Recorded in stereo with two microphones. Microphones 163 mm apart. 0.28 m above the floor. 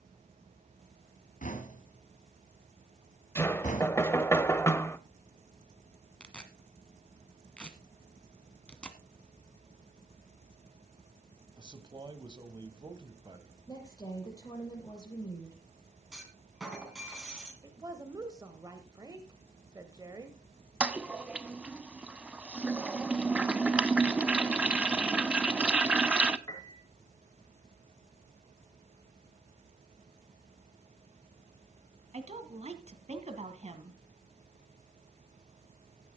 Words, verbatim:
The supply was only voted by. Next day, the tournament was renewed. It was a moose, all right, Frank, said Jerry. I don't like to think about him.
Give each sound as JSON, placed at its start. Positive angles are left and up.
{"t": 1.4, "sound": "knocking", "side_deg": 55, "distance_m": 1.6}
{"t": 3.4, "sound": "knocking", "side_deg": 15, "distance_m": 0.6}
{"t": 6.2, "sound": "tearing paper", "side_deg": 5, "distance_m": 1.3}
{"t": 11.6, "sound": "a man speaking", "side_deg": -30, "distance_m": 1.6}
{"t": 13.7, "sound": "a woman speaking", "side_deg": 25, "distance_m": 7.5}
{"t": 16.1, "sound": "a clunk", "side_deg": -5, "distance_m": 3.0}
{"t": 17.6, "sound": "a woman speaking", "side_deg": -20, "distance_m": 1.3}
{"t": 20.8, "sound": "a toilet flushing", "side_deg": -5, "distance_m": 0.6}
{"t": 26.5, "sound": "a piano", "side_deg": 20, "distance_m": 3.0}
{"t": 32.1, "sound": "a woman speaking", "side_deg": -40, "distance_m": 1.8}